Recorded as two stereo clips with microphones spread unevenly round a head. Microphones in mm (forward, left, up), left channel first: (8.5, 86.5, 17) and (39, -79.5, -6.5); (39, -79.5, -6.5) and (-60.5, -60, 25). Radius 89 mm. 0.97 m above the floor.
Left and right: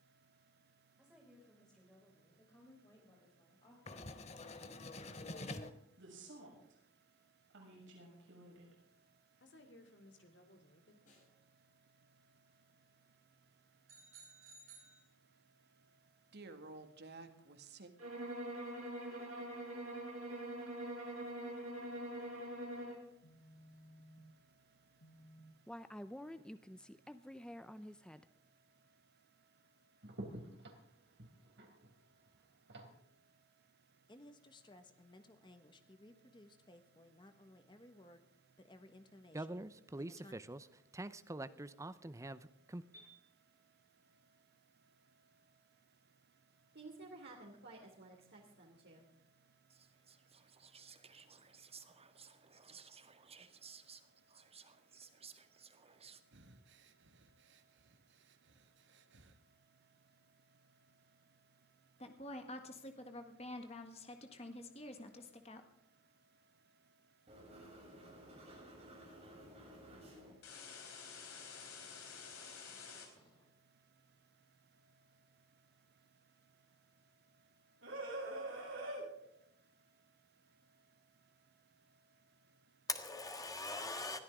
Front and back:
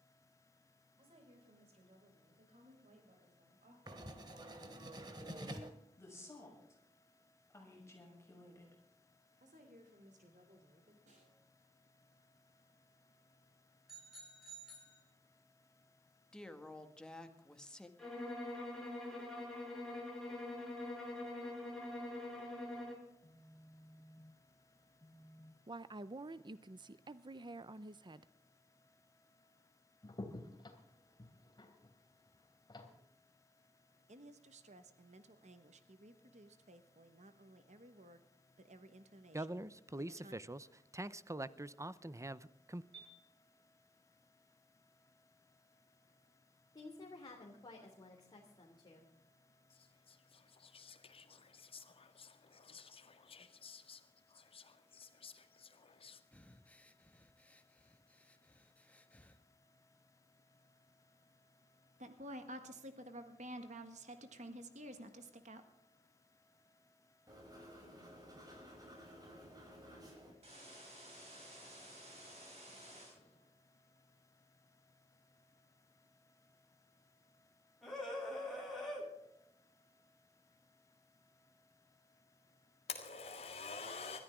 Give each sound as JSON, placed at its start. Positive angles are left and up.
{"t": 1.0, "sound": "a woman speaking", "azimuth_deg": -165, "distance_m": 5.5}
{"t": 3.9, "sound": "writing", "azimuth_deg": 140, "distance_m": 1.1}
{"t": 6.0, "sound": "a woman speaking", "azimuth_deg": -70, "distance_m": 6.5}
{"t": 9.4, "sound": "a woman speaking", "azimuth_deg": 130, "distance_m": 3.0}
{"t": 11.1, "sound": "a snare drum", "azimuth_deg": 155, "distance_m": 7.0}
{"t": 13.9, "sound": "a bicycle bell", "azimuth_deg": -105, "distance_m": 8.5}
{"t": 16.3, "sound": "a woman speaking", "azimuth_deg": -85, "distance_m": 1.9}
{"t": 18.0, "sound": "a violin", "azimuth_deg": -95, "distance_m": 6.0}
{"t": 23.0, "sound": "a phone buzzing", "azimuth_deg": 100, "distance_m": 4.0}
{"t": 25.7, "sound": "a woman speaking", "azimuth_deg": -165, "distance_m": 0.5}
{"t": 30.0, "sound": "a crack", "azimuth_deg": -60, "distance_m": 3.0}
{"t": 34.1, "sound": "a woman speaking", "azimuth_deg": 170, "distance_m": 1.3}
{"t": 39.3, "sound": "a man speaking", "azimuth_deg": -120, "distance_m": 0.6}
{"t": 42.9, "sound": "a piano", "azimuth_deg": -150, "distance_m": 9.5}
{"t": 46.8, "sound": "a woman speaking", "azimuth_deg": -60, "distance_m": 3.0}
{"t": 49.7, "sound": "whispering", "azimuth_deg": -25, "distance_m": 1.8}
{"t": 56.3, "sound": "breathing", "azimuth_deg": -85, "distance_m": 1.4}
{"t": 62.0, "sound": "a woman speaking", "azimuth_deg": 160, "distance_m": 1.6}
{"t": 67.3, "sound": "writing", "azimuth_deg": -135, "distance_m": 7.0}
{"t": 70.4, "sound": "a hiss", "azimuth_deg": 110, "distance_m": 4.5}
{"t": 73.2, "sound": "a gunshot", "azimuth_deg": 40, "distance_m": 3.5}
{"t": 77.8, "sound": "a scream", "azimuth_deg": -100, "distance_m": 9.0}
{"t": 82.9, "sound": "a blender", "azimuth_deg": 30, "distance_m": 1.5}